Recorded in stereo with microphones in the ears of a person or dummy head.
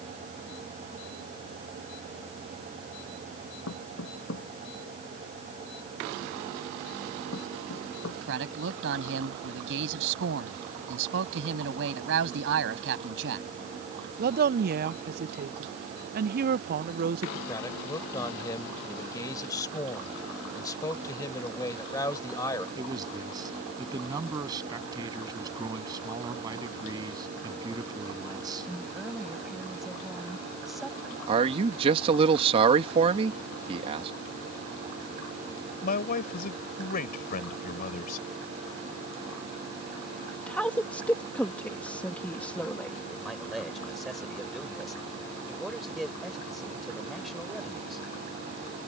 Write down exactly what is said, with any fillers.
Craddock looked on him with a gaze of scorn and spoke to him in a way that roused the ire of Captain Jack. Laudonnière hesitated, and hereupon arose a Craddock looked on him with a gaze of scorn and spoke to him in a way that roused the ire. It was this, that the number of spectators was growing smaller by degrees and beautifully less. In the earlier periods of Rome, suffering... Are you just a little sorry for me? He asked. My wife is a great friend of your mother's. Talbot's difficulties, said he slowly. It might allege the necessity of doing this in order to give efficacy to the national revenues.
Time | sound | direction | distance
3.7 | knocking | 80° left | ?
8.3 | a man speaking | 70° right (ahead or behind) | ?
14.2 | a woman speaking | 50° right (ahead or behind) | ?
17.5 | a man speaking | 15° left (ahead or behind) | ?
22.8 | a man speaking | 20° right (ahead or behind) | ?
28.7 | a woman speaking | centre (ahead or behind) | ?
31.3 | a man speaking | 35° right (ahead or behind) | ?
35.8 | a man speaking | 55° left (ahead or behind) | ?
40.5 | a woman speaking | 10° left (ahead or behind) | ?
43.1 | a man speaking | centre (ahead or behind) | ?